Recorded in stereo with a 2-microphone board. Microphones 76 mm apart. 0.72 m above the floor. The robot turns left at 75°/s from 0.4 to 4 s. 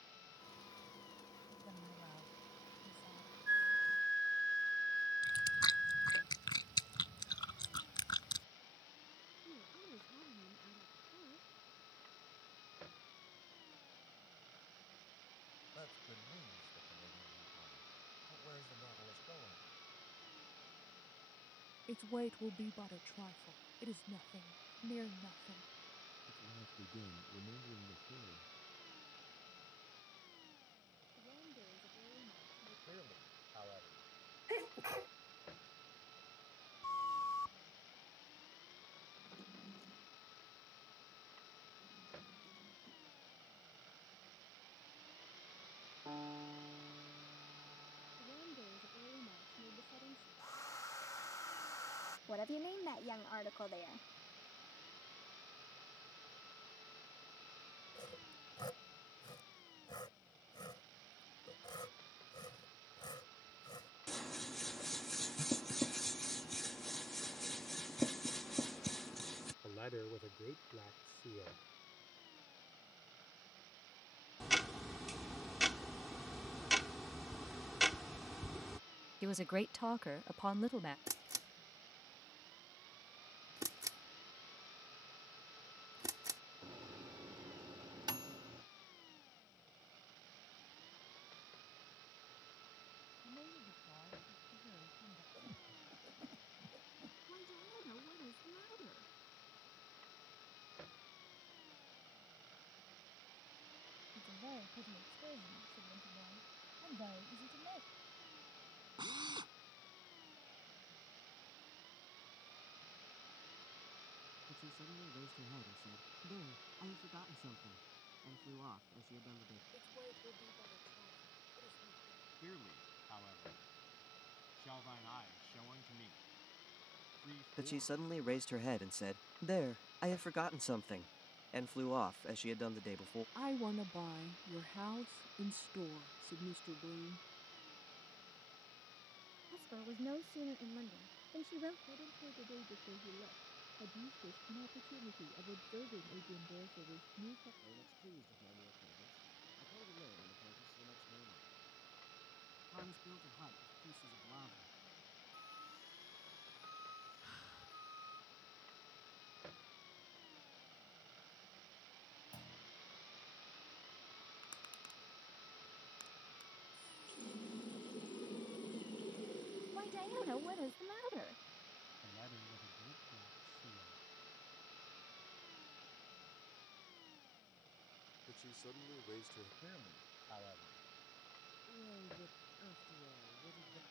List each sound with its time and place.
1.5 s a woman speaking: 15° left; by 3.4 s 125° right
3.5 s a flute: 145° right; by 6.2 s 170° left
5.2 s chewing: 70° left (ahead or behind)
9.4 s a woman speaking: 45° left (ahead or behind)
15.8 s a man speaking: 70° left (ahead or behind)
21.9 s a woman speaking: 25° left (ahead or behind)
26.3 s a man speaking: 85° left
31.2 s a woman speaking: 80° right
32.9 s a man speaking: 75° right (ahead or behind)
34.5 s a sneeze: 50° right (ahead or behind)
36.8 s a flute: 45° left (ahead or behind)
39.2 s a drawer: 50° left (ahead or behind)
46.0 s a piano: 55° right (ahead or behind)
48.2 s a woman speaking: 85° left
50.4 s a hair dryer: 45° left (ahead or behind)
52.3 s a woman speaking: 55° left (ahead or behind)
58.0 s sawing: 70° left (ahead or behind)
64.1 s scissors: 5° left (ahead or behind)
69.6 s a man speaking: 25° left (ahead or behind)
74.4 s ticking: centre (ahead or behind)
79.2 s a woman speaking: centre (ahead or behind)
81.1 s a camera shutter: 50° right (ahead or behind)
86.6 s a microwave: 60° right (ahead or behind)
93.2 s a woman speaking: 10° left (ahead or behind)
95.3 s a whoosh: 65° right (ahead or behind)
97.3 s a woman speaking: 65° left (ahead or behind)
104.2 s a woman speaking: 80° right
109.0 s a drill: 85° right
114.5 s a man speaking: 40° right (ahead or behind)
119.7 s a woman speaking: 25° right (ahead or behind)
122.4 s a man speaking: 15° left (ahead or behind)
127.6 s a man speaking: 10° left (ahead or behind)
133.3 s a woman speaking: 25° right (ahead or behind)
139.5 s a woman speaking: 50° right (ahead or behind)
141.9 s a woman speaking: 85° right
147.6 s a man speaking: 50° left (ahead or behind)
152.7 s a man speaking: 25° right (ahead or behind)
155.3 s a flute: 55° right (ahead or behind)
157.2 s breathing: 5° right (ahead or behind)
162.3 s a clunk: 80° left
164.4 s tapping: 85° left
166.7 s a running tap: 85° left
169.7 s a woman speaking: 15° right (ahead or behind)
172.0 s a man speaking: 35° left (ahead or behind)
178.3 s a man speaking: 70° left (ahead or behind)
179.6 s a man speaking: 10° left (ahead or behind)
181.7 s a woman speaking: 85° left